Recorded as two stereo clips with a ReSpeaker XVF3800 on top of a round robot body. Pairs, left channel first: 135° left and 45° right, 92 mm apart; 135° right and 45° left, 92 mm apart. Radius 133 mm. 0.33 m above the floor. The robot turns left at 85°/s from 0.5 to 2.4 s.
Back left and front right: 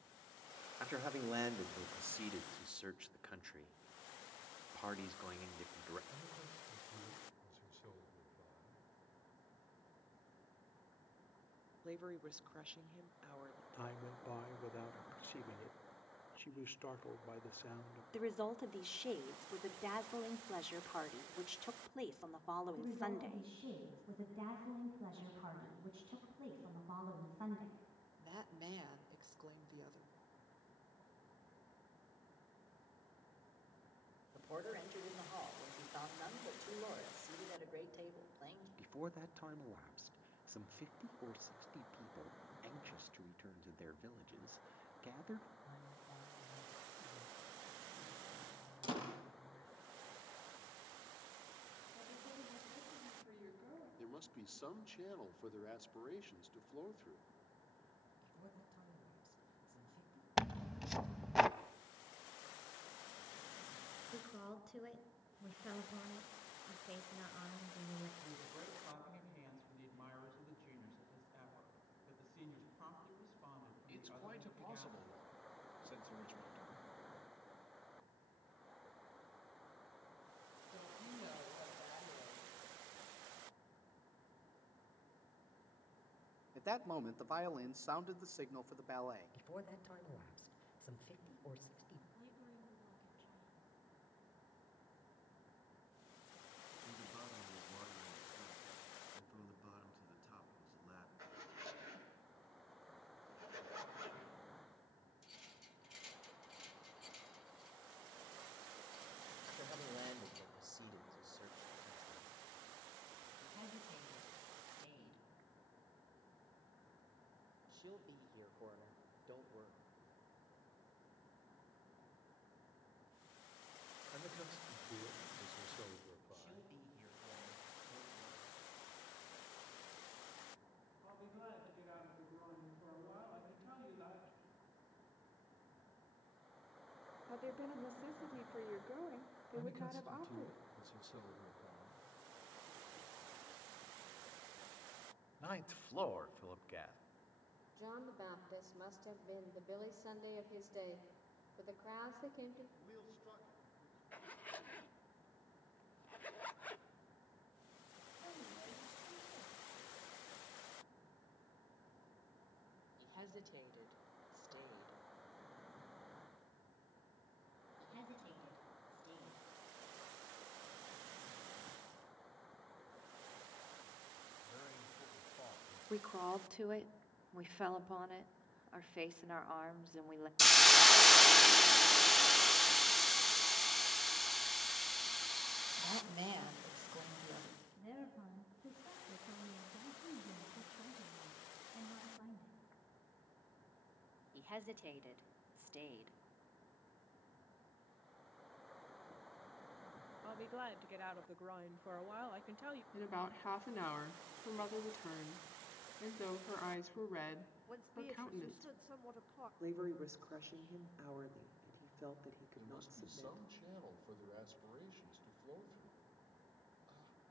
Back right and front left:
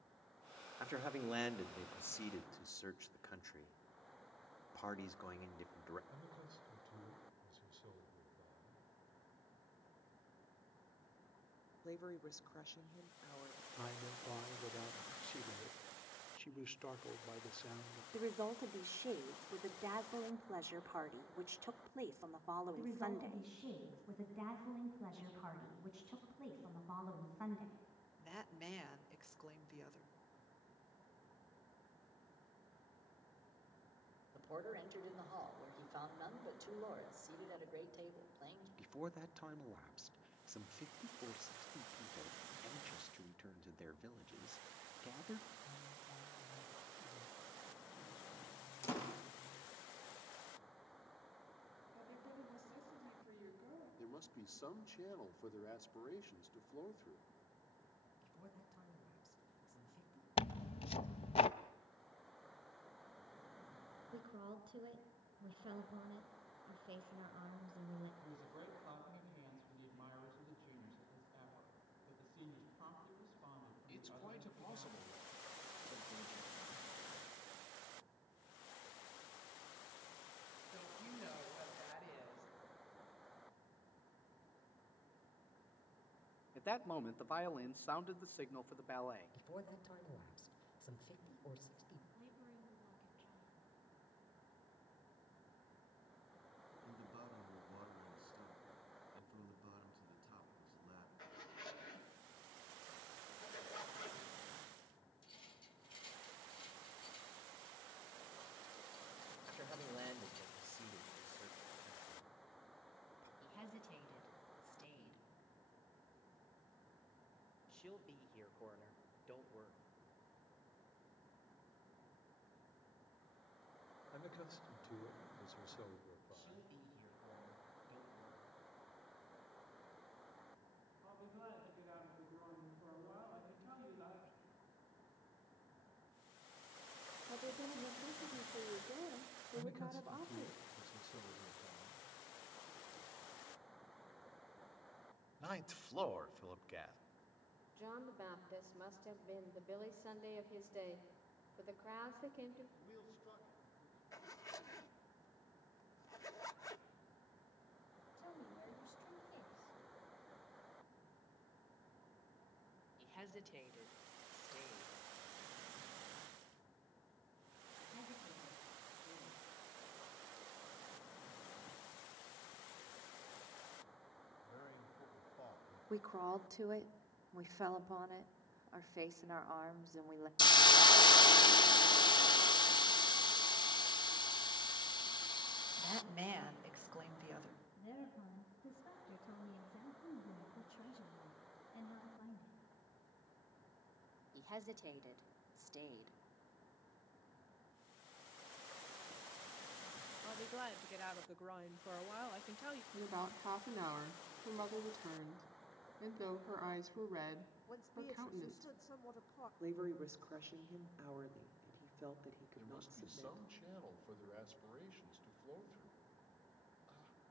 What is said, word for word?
After having landed, they proceeded to search the country. Parties going in different directions. Slavery was crushing him. Hours of time went by without perceiving it. She was startled by the sound. The result of these shades was a dazzling pleasure party, which took place on the following the Sunday. The result of these shades was a dazzling pleasure party, which took place on the following Sunday. That man, exclaimed the other. The porter entered in the hall, where he found none but two lords seated at a great table, playing. Before that time elapsed, some fifty or sixty people, anxious to return to their villages, gathered. There must be some channel for their aspirations to flow through. Before that time elapsed, some fifty. We crawled to it, we fell upon it, our face in our arms, and we went. It was a great clapping of hands for the admirers of the genius of this effort, that the seniors promptly responded. From it's the quite impossible, said Felicia. Don't you know what that is? At that moment, the violin sounded the signal for the ballet. Before that time elapsed, some fifty or sixty. Laboring the work of China. From the bottom were water and silk, and from the bottom to the top was ladder. After having landed, they proceeded to search the country. He hesitated, stayed. She'll be here, coroner. Don't worry. Unaccustomed to it, Mister Soles replied. She'll be here, coroner. Don't worry. I'll be glad to get out of the drawing room for a while, I can tell you that. Had there been a necessity for your going, we would not have offered. Mister Soles replied. Ninth floor, Philip gasped. John the Baptist must have been the Billy Sunday of his day, for the crowds that came to... Wheel struck. Tell me, are you straight faced? He hesitated, stayed. He hesitated, stayed. Very important fault. We crawled to it, we fell upon it, our face in our arms, and we let... That man, exclaimed the other. Thereupon, the spectre told me exactly where the treasure lay, and how to find it. He hesitated, stayed. I'll be glad to get out of the groin for a while, I can tell you. In about half an hour, her mother returned, and though her eyes were red, Once her countenance stood somewhat apart. Slavery was crushing him hourly, and he felt that he could there not submit. There must be some channel for their aspirations to flow through. Ah,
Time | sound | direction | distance
0.8 | a man speaking | 20° left | 1.3 m
6.1 | a man speaking | 10° left | 3 m
11.8 | a woman speaking | 115° right | 1.0 m
13.7 | a man speaking | 165° left | 1.1 m
18.1 | a woman speaking | 35° left | 1.2 m
22.8 | a woman speaking | 40° right | 5 m
28.2 | a woman speaking | 50° right | 1.4 m
34.3 | a man speaking | straight ahead | 3 m
38.8 | a man speaking | 25° right | 1.0 m
45.6 | a man speaking | 165° right | 3.5 m
48.8 | a door slam | 75° right | 8 m
51.9 | a woman speaking | 10° right | 8.5 m
54.0 | a man speaking | 140° right | 1.6 m
58.2 | a man speaking | 40° right | 5.5 m
60.4 | tearing paper | 135° right | 0.5 m
64.1 | a woman speaking | 40° left | 2 m
68.2 | a woman speaking | 10° left | 5 m
73.9 | a man speaking | 120° right | 3.5 m
80.7 | a woman speaking | 50° right | 7.5 m
86.5 | a man speaking | 80° right | 1.0 m
89.3 | a man speaking | 155° right | 2.5 m
92.1 | a woman speaking | 30° right | 5.5 m
96.8 | a man speaking | 25° left | 4 m
101.2 | a zipper | 100° right | 5 m
105.2 | a rattle | 130° right | 3 m
109.5 | a man speaking | 15° right | 1.9 m
113.4 | a woman speaking | 55° right | 5 m
117.7 | a man speaking | 55° right | 1.6 m
124.1 | a man speaking | 120° right | 2 m
126.3 | a man speaking | 10° left | 8 m
131.0 | a woman speaking | 10° right | 5.5 m
137.3 | a woman speaking | 20° left | 1.4 m
139.6 | a man speaking | 90° right | 3.5 m
145.4 | a man speaking | 135° left | 1.4 m
147.8 | a woman speaking | 15° right | 2 m
152.7 | a man speaking | 115° right | 4 m
154.1 | a zipper | 160° right | 1.0 m
158.2 | a woman speaking | 165° right | 2.5 m
163.0 | a woman speaking | 45° right | 1.8 m
167.8 | a woman speaking | 25° right | 9 m
174.4 | a man speaking | 160° right | 3 m
175.9 | a woman speaking | 25° left | 1.1 m
180.4 | a hiss | 135° right | 0.6 m
185.8 | a woman speaking | 25° right | 2.5 m
187.8 | a woman speaking | 120° right | 4 m
194.3 | a woman speaking | 15° left | 1.1 m
200.2 | a woman speaking | 35° right | 0.8 m
202.9 | a woman speaking | 65° left | 1.3 m
207.7 | a woman speaking | 115° right | 1.1 m
209.6 | a woman speaking | straight ahead | 1.7 m
212.6 | a man speaking | 30° right | 3 m